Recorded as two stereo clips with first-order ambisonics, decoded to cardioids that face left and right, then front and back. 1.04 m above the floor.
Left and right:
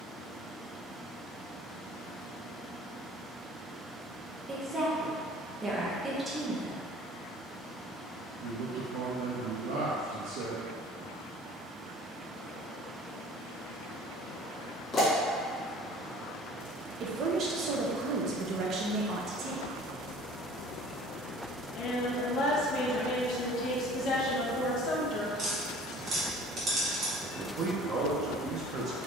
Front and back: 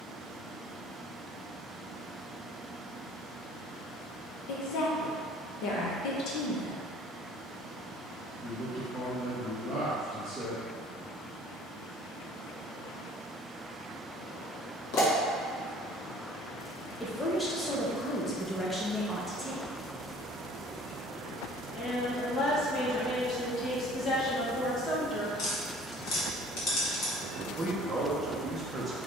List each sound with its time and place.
4.5 s a woman speaking: 15° right, 1.0 m
8.4 s a man speaking: 85° right, 0.8 m
14.9 s a pop: 20° left, 1.4 m
17.0 s a woman speaking: 70° right, 0.8 m
21.8 s a woman speaking: 55° left, 1.0 m
25.4 s tapping: 30° right, 1.8 m
27.2 s a man speaking: 110° right, 0.8 m